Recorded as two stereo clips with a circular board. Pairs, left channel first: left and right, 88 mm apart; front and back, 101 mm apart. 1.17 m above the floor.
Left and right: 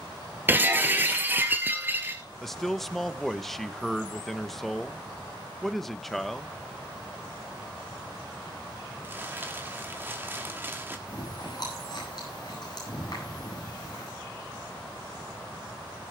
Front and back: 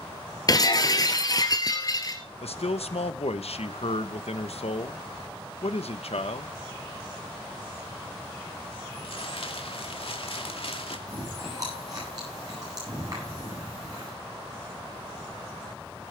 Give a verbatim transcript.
A still small voice she heard within her soul. What is it, child?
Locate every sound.
0.5 s breaking glass: 30° right, 1.6 m
2.4 s a man speaking: straight ahead, 0.9 m
9.0 s crumpling: 25° right, 1.9 m
11.1 s chewing: 130° left, 9.5 m